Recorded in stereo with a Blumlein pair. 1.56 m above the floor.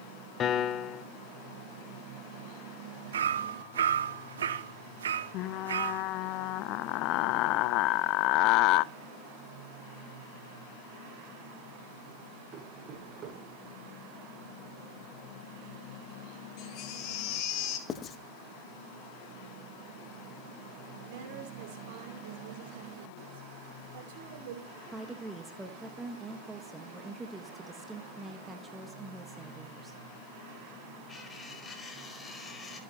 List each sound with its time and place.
0.4 s a piano: 30° left, 1.5 m
3.1 s hammering: 65° right, 1.2 m
5.3 s frying: 40° left, 0.6 m
12.5 s running footsteps: 25° right, 8.5 m
16.6 s a baby crying: 40° left, 4 m
17.9 s writing: 25° left, 1.6 m
21.1 s a woman speaking: 50° right, 5.5 m
24.9 s a woman speaking: 10° right, 1.7 m
31.1 s cutlery clinking: 15° left, 4.5 m